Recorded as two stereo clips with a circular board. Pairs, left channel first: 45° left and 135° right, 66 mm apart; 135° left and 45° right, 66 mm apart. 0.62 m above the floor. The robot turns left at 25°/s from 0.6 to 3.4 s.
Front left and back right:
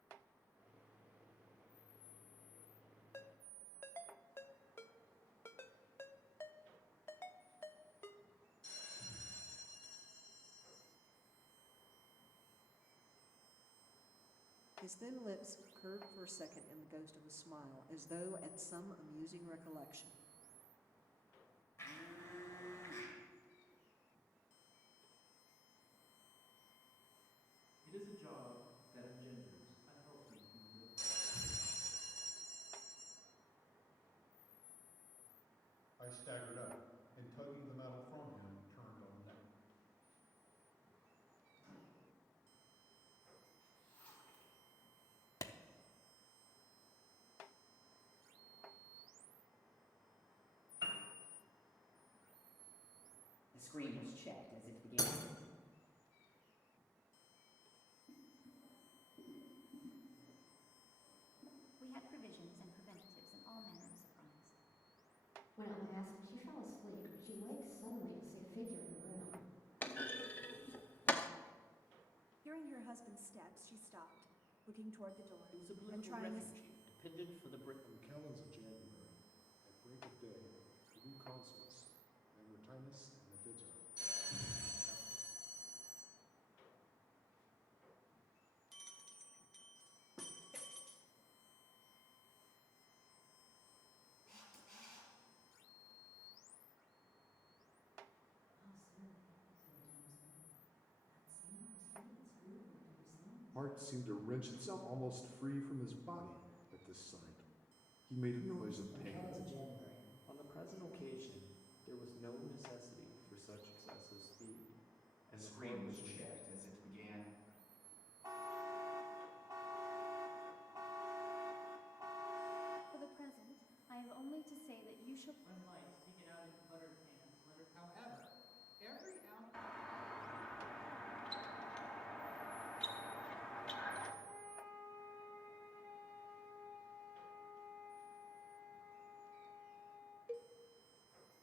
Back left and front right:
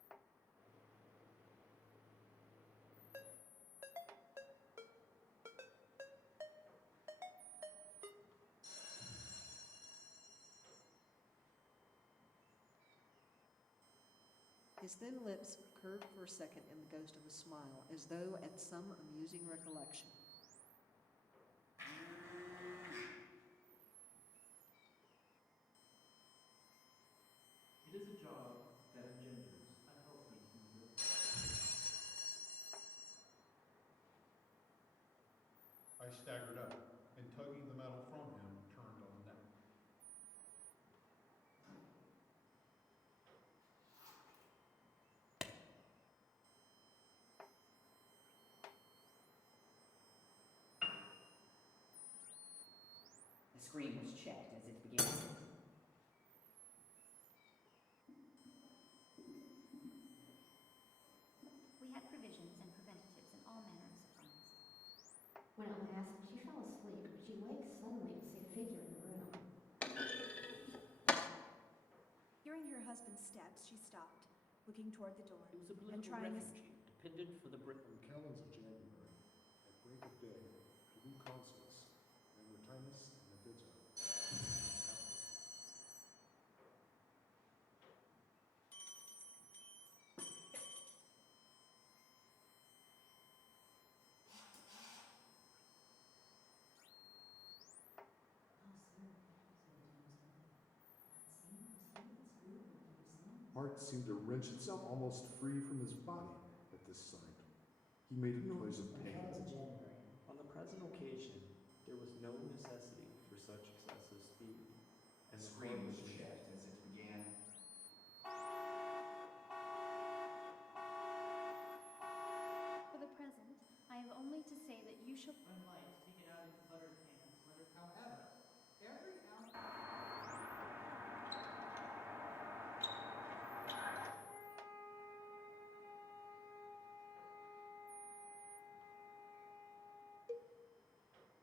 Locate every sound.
3.1 s a ringtone: 5° left, 0.6 m; by 8.2 s straight ahead, 0.6 m
8.6 s a bell: 35° right, 3.5 m
14.8 s a woman speaking: 115° right, 0.7 m
21.8 s a blender: straight ahead, 3 m
27.8 s a woman speaking: 95° right, 4.5 m
31.0 s a bell: 75° left, 1.5 m
36.0 s a man speaking: 40° left, 3 m
41.6 s a microwave: 85° right, 5 m
43.6 s a zipper: 25° right, 4.5 m
45.4 s a clap: 40° left, 0.7 m
50.8 s a piano: 125° right, 2.5 m
53.5 s a man speaking: 20° left, 1.4 m
55.0 s breaking glass: 40° left, 2.5 m
58.1 s boiling: 105° right, 1.6 m
61.8 s a woman speaking: 75° left, 1.4 m
65.6 s a woman speaking: straight ahead, 3.5 m
69.8 s a clunk: 85° left, 0.6 m
72.5 s a woman speaking: 145° right, 1.0 m
75.5 s a man speaking: 10° left, 1.1 m
77.8 s a man speaking: straight behind, 1.4 m
84.0 s a bell: 65° right, 5.5 m
88.7 s a bell: 140° left, 1.1 m
94.3 s a camera shutter: 40° right, 6.5 m
98.5 s a woman speaking: 95° right, 7 m
103.5 s a man speaking: 160° left, 0.9 m
108.9 s a man speaking: 55° right, 6.5 m
110.3 s a man speaking: 80° left, 1.2 m
115.3 s a man speaking: 55° right, 6.5 m
118.2 s a buzzer: 125° right, 1.2 m
122.9 s a woman speaking: 60° left, 0.9 m
125.4 s a man speaking: 95° right, 5.5 m
127.7 s a woman speaking: 150° left, 2 m
129.5 s a doorbell: 25° right, 1.2 m
134.2 s a flute: 55° right, 4.5 m
140.3 s a cowbell: 70° right, 0.8 m